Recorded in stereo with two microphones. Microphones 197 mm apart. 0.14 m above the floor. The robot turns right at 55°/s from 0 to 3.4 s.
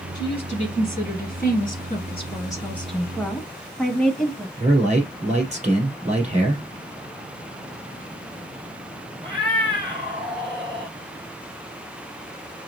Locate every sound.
0.1 s a woman speaking: 25° left, 2.5 m; by 3.1 s 175° right, 2.5 m
3.2 s a woman speaking: 5° left (ahead or behind), 1.2 m
4.6 s a man speaking: 35° right (ahead or behind), 3 m
9.2 s a cat meowing: 25° right (ahead or behind), 1.8 m